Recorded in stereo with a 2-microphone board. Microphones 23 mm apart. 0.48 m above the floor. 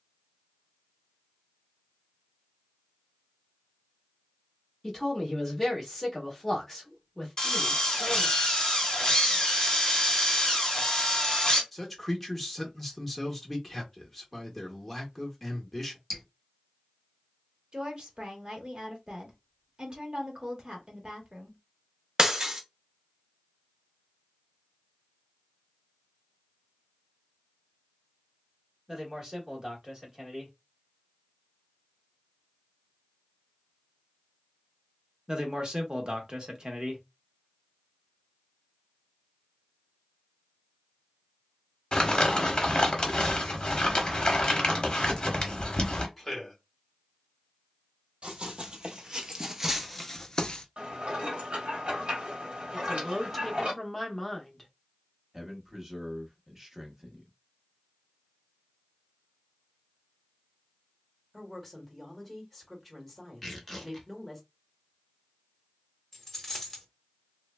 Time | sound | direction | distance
4.8 | a man speaking | centre (ahead or behind) | 1.2 m
7.4 | a drill | 35° left (ahead or behind) | 1.2 m
11.7 | a man speaking | 5° left (ahead or behind) | 0.9 m
16.1 | dripping | centre (ahead or behind) | 1.3 m
17.7 | a woman speaking | 40° right (ahead or behind) | 1.1 m
22.2 | breaking glass | 35° right (ahead or behind) | 0.6 m
28.9 | a man speaking | 25° right (ahead or behind) | 1.2 m
35.3 | a man speaking | 40° right (ahead or behind) | 0.9 m
41.9 | crumpling | 40° left (ahead or behind) | 0.9 m
46.2 | a man speaking | 15° left (ahead or behind) | 1.1 m
48.2 | running footsteps | 55° right (ahead or behind) | 1.1 m
50.8 | dishes clattering | 55° right (ahead or behind) | 1.2 m
52.7 | a woman speaking | 5° left (ahead or behind) | 0.7 m
55.3 | a man speaking | 20° right (ahead or behind) | 0.8 m
61.3 | a woman speaking | centre (ahead or behind) | 1.2 m
63.4 | tearing paper | 5° left (ahead or behind) | 0.8 m
66.1 | a dropped coin | 5° left (ahead or behind) | 0.9 m